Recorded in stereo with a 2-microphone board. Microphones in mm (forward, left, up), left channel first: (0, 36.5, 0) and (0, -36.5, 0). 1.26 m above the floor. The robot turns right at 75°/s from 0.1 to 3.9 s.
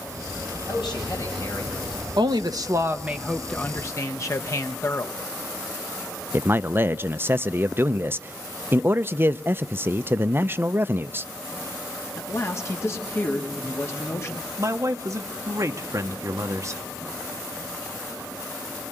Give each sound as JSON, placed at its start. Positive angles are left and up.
{"t": 0.7, "sound": "a man speaking", "azimuth_deg": 90, "distance_m": 9.0}
{"t": 2.2, "sound": "a woman speaking", "azimuth_deg": -90, "distance_m": 1.1}
{"t": 6.3, "sound": "a man speaking", "side_deg": -30, "distance_m": 0.5}
{"t": 12.2, "sound": "a man speaking", "side_deg": 40, "distance_m": 3.0}
{"t": 14.6, "sound": "a man speaking", "side_deg": -45, "distance_m": 1.2}